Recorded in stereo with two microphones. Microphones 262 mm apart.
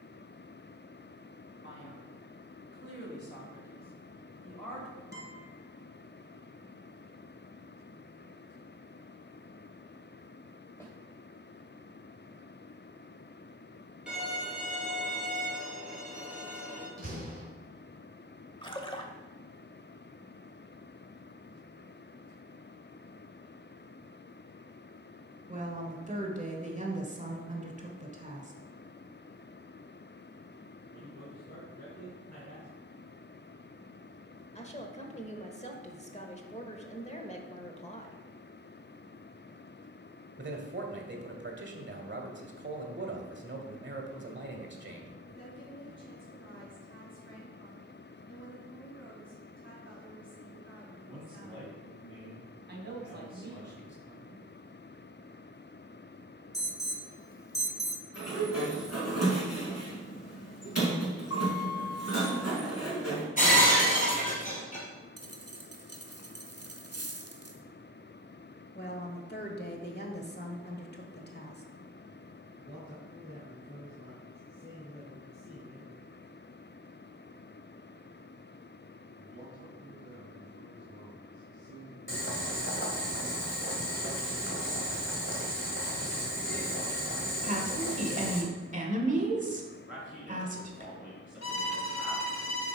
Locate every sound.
1.6 s a man speaking: 50° left (ahead or behind), 2.5 m; by 5.0 s 30° left (ahead or behind), 3 m
5.1 s a guitar: 40° left (ahead or behind), 1.8 m
10.8 s a snare drum: 10° left (ahead or behind), 1.4 m
14.1 s a violin: 5° right (ahead or behind), 2.5 m
17.0 s a door slam: 35° right (ahead or behind), 3.5 m
18.6 s a splash: 20° left (ahead or behind), 0.8 m
25.5 s a woman speaking: 30° right (ahead or behind), 1.4 m
30.9 s a man speaking: 30° left (ahead or behind), 3 m
34.5 s a woman speaking: 25° left (ahead or behind), 1.0 m
40.4 s a man speaking: 45° right (ahead or behind), 1.3 m
45.2 s a woman speaking: 50° left (ahead or behind), 3.5 m
51.0 s a man speaking: 20° right (ahead or behind), 2.5 m
52.7 s a man speaking: 40° right (ahead or behind), 2 m
56.5 s an alarm: 15° left (ahead or behind), 0.7 m
58.1 s a sliding door: 70° left (ahead or behind), 2 m
63.4 s breaking glass: 30° left (ahead or behind), 3 m
65.2 s a dropped coin: 65° right (ahead or behind), 1.0 m
68.8 s a woman speaking: 40° left (ahead or behind), 1.2 m
72.6 s a man speaking: 40° left (ahead or behind), 3.5 m
79.2 s a man speaking: 45° right (ahead or behind), 3 m
82.1 s boiling: 50° left (ahead or behind), 1.8 m
87.4 s a woman speaking: 30° right (ahead or behind), 1.4 m
89.9 s a man speaking: 50° left (ahead or behind), 3.5 m
91.4 s a violin: 70° left (ahead or behind), 1.7 m